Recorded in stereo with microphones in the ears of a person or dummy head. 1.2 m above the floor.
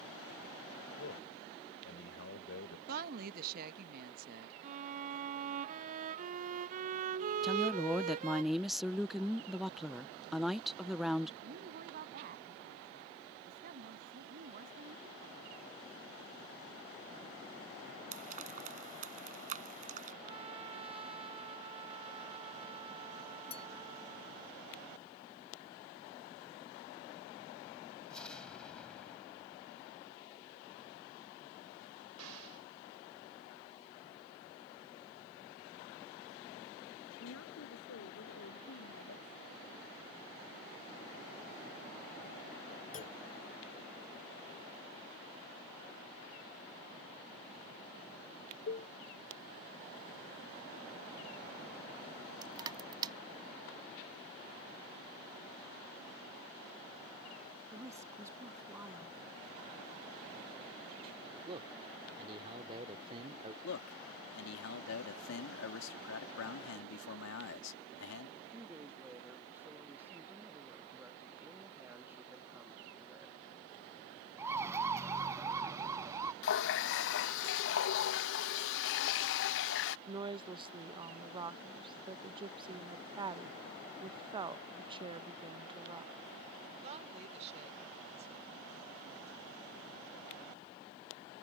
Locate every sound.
1.0 s a man speaking: 70° left (ahead or behind)
2.9 s a woman speaking: 50° right (ahead or behind)
4.6 s a violin: 45° right (ahead or behind)
7.4 s a woman speaking: centre (ahead or behind)
11.4 s a woman speaking: 55° right (ahead or behind)
18.1 s frying: 50° right (ahead or behind)
20.2 s a trumpet: 20° right (ahead or behind)
23.5 s a clink: 30° left (ahead or behind)
28.1 s an explosion: 5° left (ahead or behind)
32.2 s an explosion: 80° right
37.2 s a woman speaking: 85° left
42.9 s a clunk: 45° left (ahead or behind)
48.7 s a cowbell: 60° left (ahead or behind)
52.4 s crushing: 20° right (ahead or behind)
57.7 s a woman speaking: 15° right (ahead or behind)
61.5 s a man speaking: 30° right (ahead or behind)
63.6 s a man speaking: 75° left (ahead or behind)
68.4 s a woman speaking: 10° right (ahead or behind)
74.4 s a siren: 10° right (ahead or behind); by 76.3 s 15° right (ahead or behind)
76.4 s a running tap: 70° left (ahead or behind)
80.1 s a woman speaking: 20° right (ahead or behind)
86.8 s a woman speaking: 35° right (ahead or behind)